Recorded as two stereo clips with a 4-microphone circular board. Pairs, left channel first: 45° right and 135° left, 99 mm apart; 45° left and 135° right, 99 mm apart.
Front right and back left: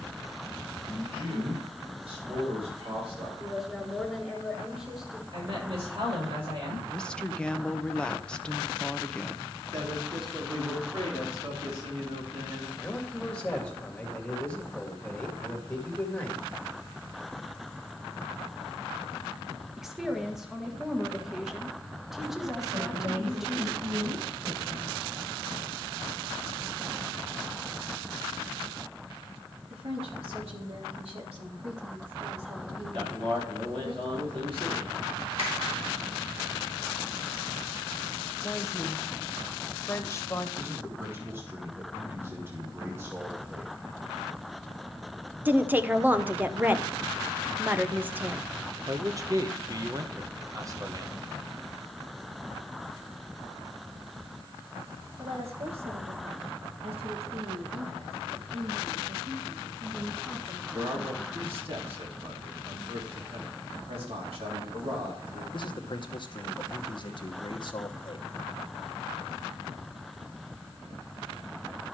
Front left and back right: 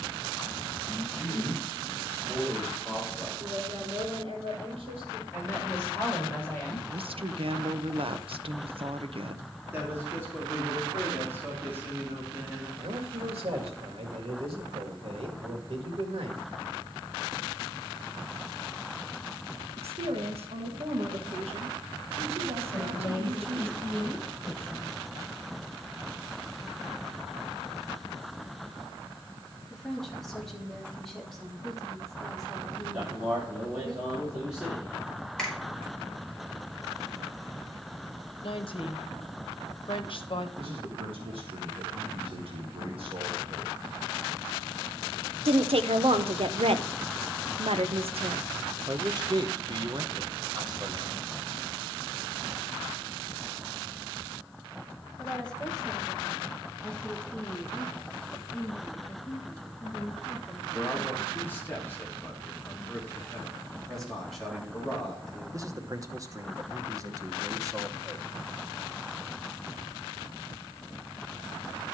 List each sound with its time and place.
0.9 s a man speaking: 140° left, 6 m
3.4 s a woman speaking: 140° right, 4.5 m
5.3 s a woman speaking: 115° left, 7 m
6.9 s a woman speaking: 125° right, 0.7 m
9.7 s a man speaking: 155° left, 3.5 m
12.8 s a man speaking: 125° right, 2 m
19.8 s a woman speaking: 140° right, 1.4 m
22.7 s a woman speaking: 110° left, 5.5 m
29.7 s a woman speaking: 135° left, 3.5 m
32.9 s a man speaking: 145° left, 4.5 m
35.4 s a finger snap: 130° left, 4 m
38.4 s a woman speaking: 15° left, 1.0 m
40.6 s a man speaking: 160° right, 1.6 m
45.5 s a woman speaking: 155° right, 0.7 m
48.9 s a man speaking: 175° right, 0.8 m
55.2 s a woman speaking: 125° left, 1.8 m
60.7 s a man speaking: 115° left, 2.5 m
63.7 s a man speaking: 130° left, 4 m
65.5 s a man speaking: 80° right, 1.0 m